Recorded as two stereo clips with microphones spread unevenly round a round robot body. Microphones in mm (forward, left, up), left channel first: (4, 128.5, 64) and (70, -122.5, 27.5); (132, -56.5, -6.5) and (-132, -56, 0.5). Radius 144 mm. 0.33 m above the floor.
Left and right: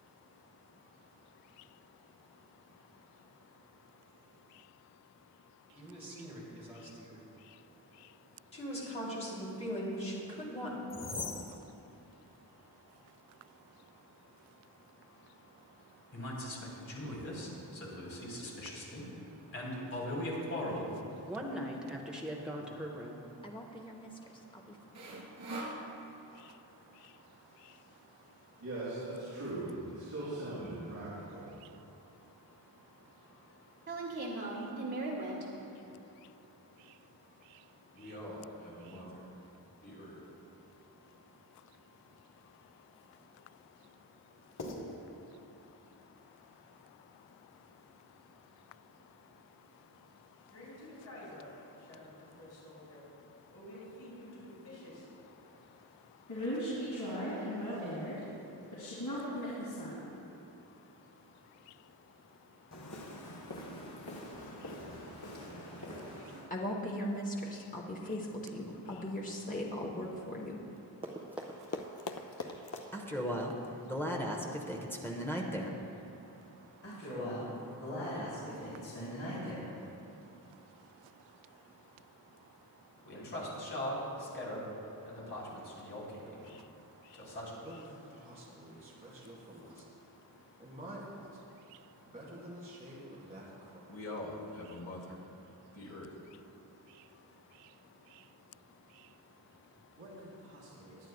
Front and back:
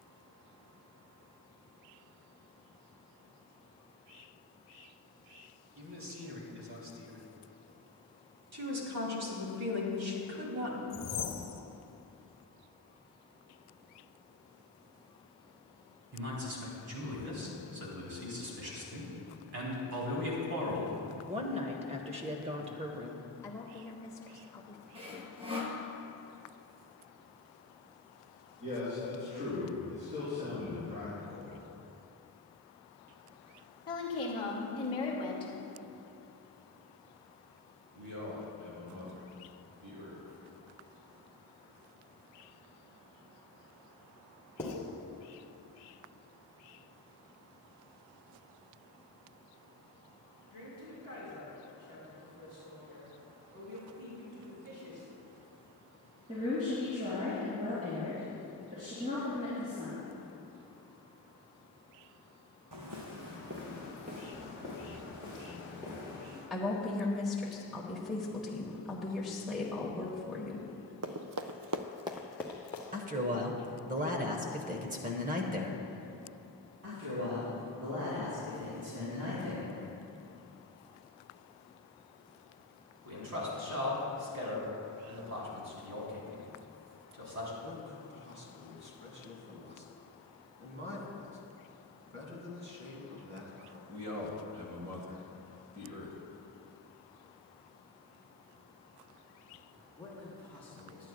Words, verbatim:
Even the scenery is austere. She was conscious of a feeling she could not. You might suspect Julius, said Lucy suspiciously, and although we have quarreled. One night after she had gone to her room. I won't be your mistress, I'll be free. Yes, that's true. It still sounded impractical. Helen came home, and Mary went. We all have another fear. The room should be dry and well aired, but should not admit the sun. I won't be your mistress. I'll be faithful to you. I'll be your slave. I'll work for you. After a while, the lad asked if they could spend the night there. After a while, the lad asked if they could spend the night there. We entrust the shard, scarab, and the parchments to your keeping, till such a possible expression of thoughts. And my heart, better than the shape of that. We all have a mother, the earth. What could possibly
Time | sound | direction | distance
5.8 | a man speaking | 150° right | 2.5 m
8.5 | a woman speaking | 175° left | 2 m
10.9 | a whoosh | 45° left | 1.1 m
16.1 | a man speaking | 150° left | 3 m
21.2 | a woman speaking | 140° right | 1.0 m
23.4 | a woman speaking | 50° left | 0.9 m
24.9 | sawing | 110° right | 1.9 m
28.6 | a man speaking | 115° right | 4 m
33.9 | a woman speaking | 65° right | 1.3 m
38.0 | a man speaking | 165° left | 4 m
44.6 | writing | 80° left | 2.0 m
50.5 | a woman speaking | 135° left | 3.5 m
56.3 | a woman speaking | 115° left | 3 m
62.7 | footsteps | 150° left | 1.4 m
66.5 | a woman speaking | 90° left | 0.9 m
71.0 | running footsteps | 150° right | 1.3 m
72.9 | a man speaking | 165° right | 1.0 m
76.8 | a man speaking | 145° left | 3 m
83.0 | a man speaking | 150° left | 3 m
87.6 | a man speaking | 135° right | 2.5 m
93.9 | a man speaking | 125° left | 1.8 m
100.0 | a man speaking | 85° right | 2.5 m